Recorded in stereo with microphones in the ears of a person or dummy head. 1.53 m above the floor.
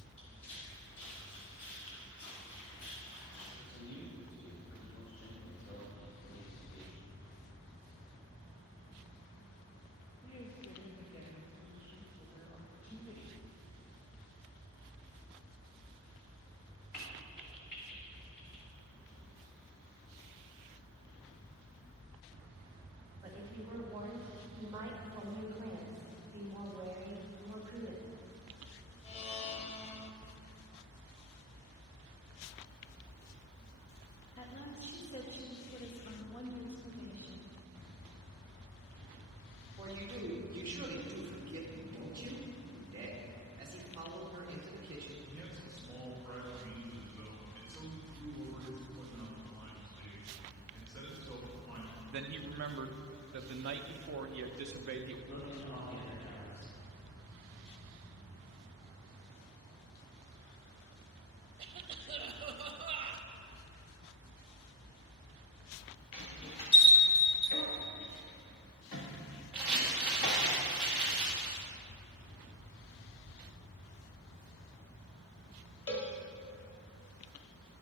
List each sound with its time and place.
0.2 s footsteps: 45° left (ahead or behind), 2 m; by 3.5 s 50° left (ahead or behind), 3.5 m
3.6 s a man speaking: 80° left, 2 m
10.2 s a woman speaking: 25° left (ahead or behind), 0.9 m
16.9 s a crack: 55° left (ahead or behind), 1.5 m
23.2 s a woman speaking: 15° right (ahead or behind), 1.8 m
29.0 s a blender: 35° left (ahead or behind), 0.7 m
34.4 s a woman speaking: 30° left (ahead or behind), 1.2 m
39.8 s a man speaking: 25° right (ahead or behind), 1.9 m
45.2 s a man speaking: 5° left (ahead or behind), 1.6 m
52.1 s a man speaking: 55° right (ahead or behind), 0.6 m
55.3 s a man speaking: 25° left (ahead or behind), 1.7 m
61.6 s a cough: 45° right (ahead or behind), 0.6 m
66.1 s a bell: 30° left (ahead or behind), 1.0 m
69.5 s crumpling: 5° right (ahead or behind), 1.7 m
75.9 s a cowbell: 30° left (ahead or behind), 1.4 m